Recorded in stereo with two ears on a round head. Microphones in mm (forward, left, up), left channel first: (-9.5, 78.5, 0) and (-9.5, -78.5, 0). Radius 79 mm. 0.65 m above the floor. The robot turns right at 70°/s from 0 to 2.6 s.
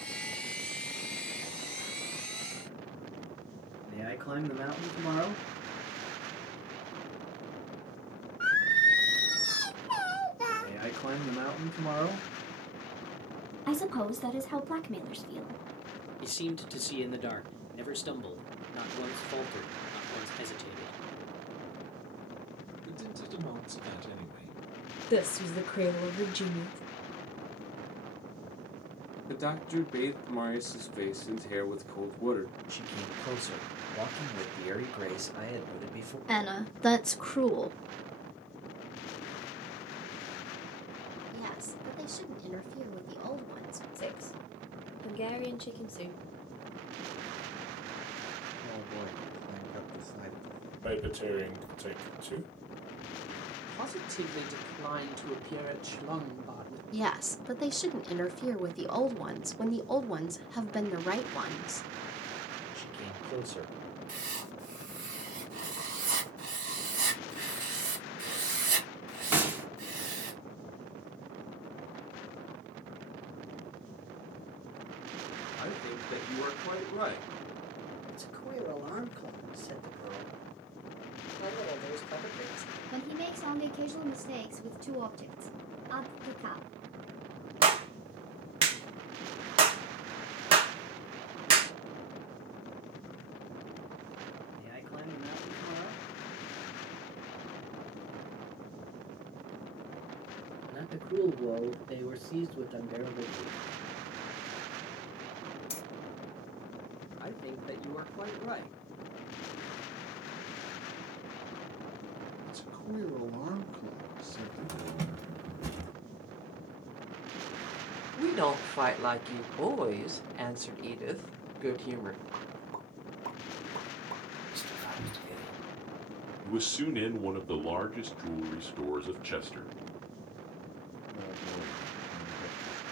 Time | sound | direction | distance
3.9 | a man speaking | 15° right (ahead or behind) | 1.8 m
8.4 | singing | 5° left (ahead or behind) | 0.6 m
10.6 | a man speaking | 15° right (ahead or behind) | 1.2 m
13.7 | a woman speaking | centre (ahead or behind) | 1.3 m
16.2 | a man speaking | 35° left (ahead or behind) | 0.7 m
22.9 | a man speaking | 35° right (ahead or behind) | 1.6 m
25.1 | a woman speaking | 30° left (ahead or behind) | 0.6 m
29.3 | a man speaking | 20° left (ahead or behind) | 0.6 m
32.7 | a man speaking | 15° right (ahead or behind) | 1.2 m
36.3 | a woman speaking | 5° left (ahead or behind) | 0.5 m
41.3 | a woman speaking | 45° right (ahead or behind) | 1.1 m
44.0 | a woman speaking | 30° left (ahead or behind) | 0.7 m
48.6 | a man speaking | 45° right (ahead or behind) | 1.1 m
50.8 | tearing paper | 40° right (ahead or behind) | 1.6 m
53.5 | a woman speaking | 20° right (ahead or behind) | 1.0 m
56.9 | a woman speaking | centre (ahead or behind) | 0.6 m
62.7 | a man speaking | 40° right (ahead or behind) | 2 m
64.1 | writing | 50° right (ahead or behind) | 1.4 m
69.3 | a gunshot | 10° right (ahead or behind) | 0.7 m
75.6 | a woman speaking | 30° left (ahead or behind) | 1.1 m
78.1 | a man speaking | 30° right (ahead or behind) | 2 m
81.4 | a man speaking | 35° left (ahead or behind) | 1.0 m
82.9 | a woman speaking | 35° right (ahead or behind) | 0.7 m
87.6 | a clap | 30° right (ahead or behind) | 0.7 m
94.5 | a man speaking | 50° right (ahead or behind) | 1.5 m
100.7 | a man speaking | 55° right (ahead or behind) | 1.5 m
105.7 | keys jangling | 35° left (ahead or behind) | 0.8 m
107.2 | a woman speaking | 20° left (ahead or behind) | 0.5 m
112.4 | a man speaking | 55° right (ahead or behind) | 1.1 m
114.3 | a cupboard door | 15° right (ahead or behind) | 1.2 m
118.2 | a woman speaking | 5° right (ahead or behind) | 0.9 m
122.3 | a pop | 70° right (ahead or behind) | 0.8 m
124.5 | whispering | 25° right (ahead or behind) | 0.8 m
126.4 | a man speaking | 5° right (ahead or behind) | 1.4 m
131.1 | a man speaking | 35° left (ahead or behind) | 0.8 m